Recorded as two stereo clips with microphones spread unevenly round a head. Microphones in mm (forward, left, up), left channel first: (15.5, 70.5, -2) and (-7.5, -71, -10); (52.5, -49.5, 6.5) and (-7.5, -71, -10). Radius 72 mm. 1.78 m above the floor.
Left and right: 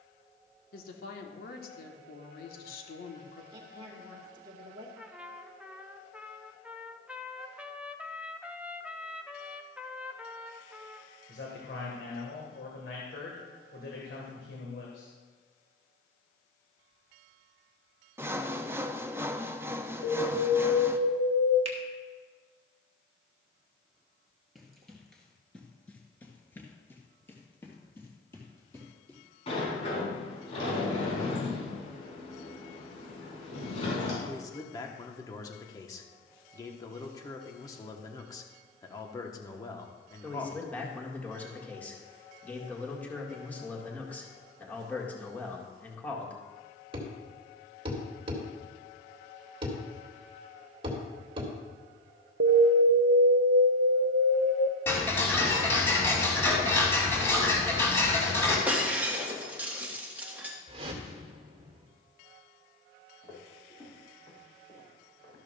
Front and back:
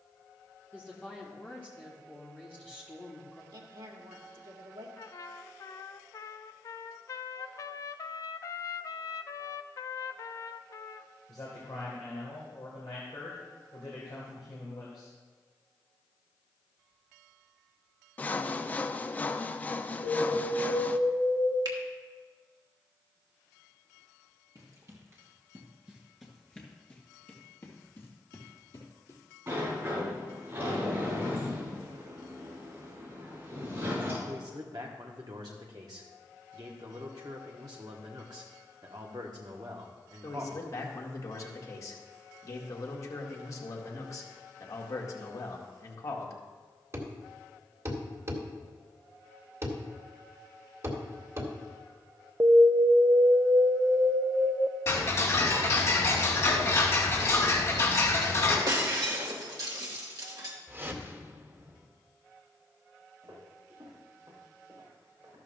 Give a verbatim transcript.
His defiant words, therefore, raised a storm of The Hitman wants to give it away. Is that the cry of an animal or a night bird, or did it come from human lips? He had slid back one of the doors of the case, gave the little chirruping whistle of the Knooks that all birds know well, and so called. He slid back one of the doors of the case, gave the little chirruping whistle of the Knooks that all birds know well, and called.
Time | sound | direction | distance
0.7 | a woman speaking | 95° left | 1.5 m
3.5 | a woman speaking | 160° right | 2 m
5.0 | a trumpet | 15° right | 0.5 m
11.3 | a man speaking | 70° left | 1.9 m
18.2 | sawing | 25° right | 0.6 m
20.0 | an alarm | 90° left | 3.5 m
21.6 | a finger snap | 145° right | 1.5 m
24.6 | running footsteps | 170° left | 2.5 m
29.5 | a sliding door | 130° left | 4.5 m
34.2 | a man speaking | 145° left | 1.3 m
40.2 | a man speaking | 5° left | 2.0 m
46.9 | a thud | 130° right | 1.8 m
52.4 | an alarm | 105° right | 0.7 m
54.9 | ticking | 10° left | 3 m
58.7 | breaking glass | straight behind | 1.4 m
60.7 | a whoosh | 115° right | 1.7 m
63.2 | footsteps | 135° left | 3 m